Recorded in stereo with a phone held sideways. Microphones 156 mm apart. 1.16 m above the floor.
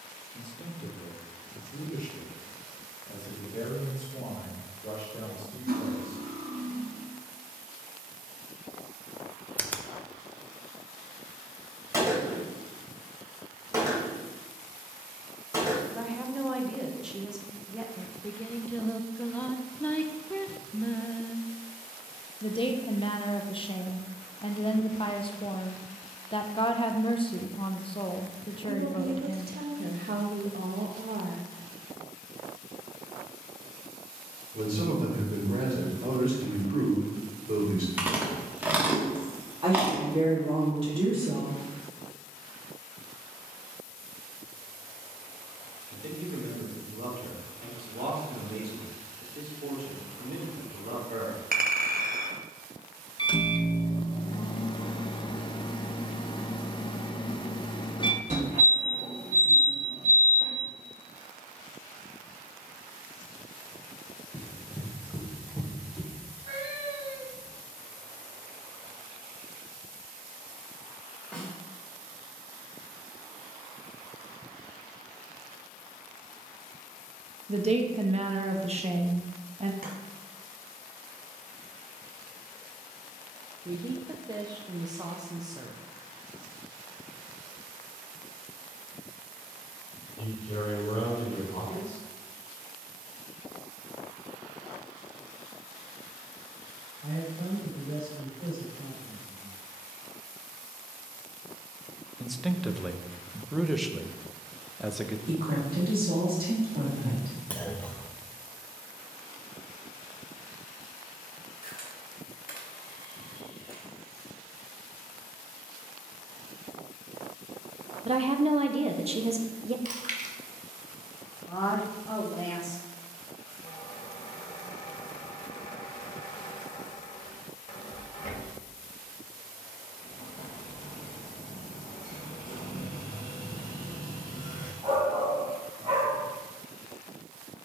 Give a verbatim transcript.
Instinctively, but foolishly, as a Bavarian swine rushed down the steep place. I have no idea that she is yet beginning to look a lot like Christmas. The date and manner of the shame, and then the pious form, that God have mercy upon the soul, the jury voted him. Tell her how we all are. When some of them have been granted, others can be proved, though least. I should be very wrong to do so. I think you remember that you loved her, and was lost in amazement that this fortune permitted you to love her. The date and manner of the shame, and we heat the fish in the sauce and serve. You carry them around in your pockets? I have come to possess implicit confidence. Instinctively, brutishly, as a good. He crept into Saul's tent one night. But I have no idea that she has yet. God, oh, Lance.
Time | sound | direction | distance
0.3 | a man speaking | 35° left (ahead or behind) | 2 m
5.7 | cutlery clinking | 75° right (ahead or behind) | 1.1 m
9.6 | a finger snap | 10° left (ahead or behind) | 0.5 m
11.9 | a gunshot | 20° right (ahead or behind) | 2.5 m
15.9 | a woman speaking | 5° right (ahead or behind) | 1.1 m
18.0 | singing | 10° left (ahead or behind) | 0.6 m
22.4 | a woman speaking | 35° left (ahead or behind) | 0.7 m
28.7 | a woman speaking | 85° right | 1.1 m
34.5 | a man speaking | 65° right (ahead or behind) | 3.5 m
38.0 | chewing | 10° right (ahead or behind) | 1.3 m
39.6 | a woman speaking | 35° right (ahead or behind) | 2.5 m
45.9 | a man speaking | 75° right (ahead or behind) | 3 m
51.5 | a clink | 65° right (ahead or behind) | 0.9 m
53.2 | a microwave | 30° left (ahead or behind) | 0.5 m
58.3 | a fire alarm | 50° right (ahead or behind) | 3.5 m
64.3 | running footsteps | 15° left (ahead or behind) | 2.5 m
66.4 | a cat meowing | 45° right (ahead or behind) | 3.5 m
71.3 | a snare drum | 5° left (ahead or behind) | 2.5 m
77.5 | a woman speaking | 40° right (ahead or behind) | 0.9 m
79.8 | chopping | 65° right (ahead or behind) | 2 m
83.7 | a woman speaking | 25° right (ahead or behind) | 0.7 m
90.2 | a man speaking | 50° left (ahead or behind) | 2.5 m
97.0 | a man speaking | 70° right (ahead or behind) | 3.5 m
102.2 | a man speaking | centre (ahead or behind) | 0.7 m
105.3 | a woman speaking | 70° right (ahead or behind) | 2.0 m
107.5 | a clunk | 10° left (ahead or behind) | 0.6 m
111.6 | a camera shutter | 70° left (ahead or behind) | 1.7 m
118.0 | a woman speaking | 40° right (ahead or behind) | 0.7 m
119.8 | chewing | 55° right (ahead or behind) | 1.0 m
121.5 | a woman speaking | 20° left (ahead or behind) | 1.9 m
123.6 | a squeak | 40° left (ahead or behind) | 1.7 m
130.0 | an explosion | 60° left (ahead or behind) | 1.4 m
134.8 | a shout | 35° right (ahead or behind) | 3.5 m